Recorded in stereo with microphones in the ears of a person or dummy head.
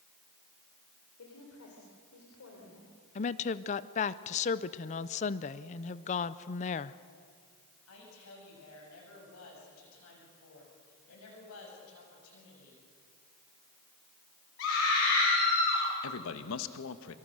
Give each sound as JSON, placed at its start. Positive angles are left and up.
{"t": 1.2, "sound": "a woman speaking", "side_deg": 85, "distance_m": 3.5}
{"t": 3.1, "sound": "a woman speaking", "side_deg": 40, "distance_m": 0.6}
{"t": 7.9, "sound": "a woman speaking", "side_deg": 80, "distance_m": 7.5}
{"t": 14.6, "sound": "a scream", "side_deg": 65, "distance_m": 5.0}
{"t": 16.0, "sound": "a man speaking", "side_deg": 75, "distance_m": 1.2}